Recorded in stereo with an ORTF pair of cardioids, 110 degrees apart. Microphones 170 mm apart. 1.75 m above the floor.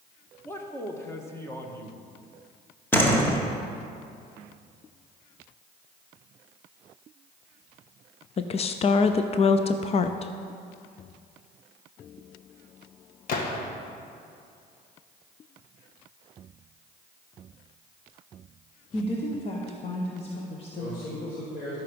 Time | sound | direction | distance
0.5 | a man speaking | 15° left | 1.6 m
2.9 | a door slam | 15° left | 2.0 m
8.4 | a woman speaking | 35° left | 0.7 m
13.3 | a gunshot | 60° left | 1.6 m
18.9 | a woman speaking | 35° left | 1.3 m
20.8 | a man speaking | 45° left | 5 m